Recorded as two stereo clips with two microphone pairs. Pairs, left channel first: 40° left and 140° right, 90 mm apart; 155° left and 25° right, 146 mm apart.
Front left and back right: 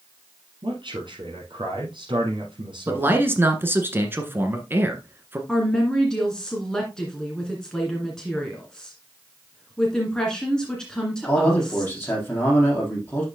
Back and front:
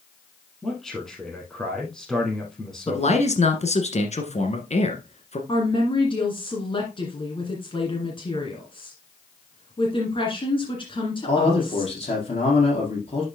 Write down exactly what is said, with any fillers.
What church rate? I cried, starting up from the sofa. But light is not the substantial form of air. For our memory deals selectively with its later materials, with impressions which come to All us. All other forces have phenomena of repulsion.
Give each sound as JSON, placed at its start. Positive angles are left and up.
{"t": 0.6, "sound": "a man speaking", "azimuth_deg": -120, "distance_m": 4.0}
{"t": 2.9, "sound": "a man speaking", "azimuth_deg": 165, "distance_m": 1.6}
{"t": 5.5, "sound": "a woman speaking", "azimuth_deg": 120, "distance_m": 2.0}
{"t": 11.3, "sound": "a man speaking", "azimuth_deg": 110, "distance_m": 4.5}